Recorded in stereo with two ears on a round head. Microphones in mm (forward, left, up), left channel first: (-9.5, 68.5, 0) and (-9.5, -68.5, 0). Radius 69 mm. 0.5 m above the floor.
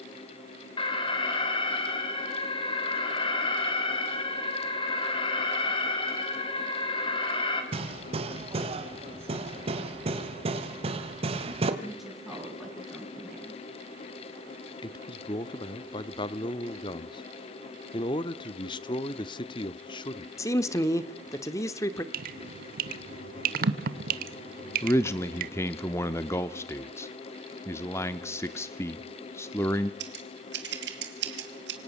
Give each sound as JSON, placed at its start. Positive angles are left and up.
{"t": 0.8, "sound": "an alarm", "side_deg": 35, "distance_m": 3.0}
{"t": 7.7, "sound": "hammering", "side_deg": -40, "distance_m": 2.0}
{"t": 11.8, "sound": "a woman speaking", "side_deg": -5, "distance_m": 7.5}
{"t": 14.8, "sound": "a man speaking", "side_deg": 30, "distance_m": 0.8}
{"t": 20.4, "sound": "a man speaking", "side_deg": 20, "distance_m": 1.1}
{"t": 22.1, "sound": "dripping", "side_deg": -65, "distance_m": 1.0}
{"t": 24.8, "sound": "a man speaking", "side_deg": 15, "distance_m": 0.6}
{"t": 30.0, "sound": "scissors", "side_deg": -85, "distance_m": 2.5}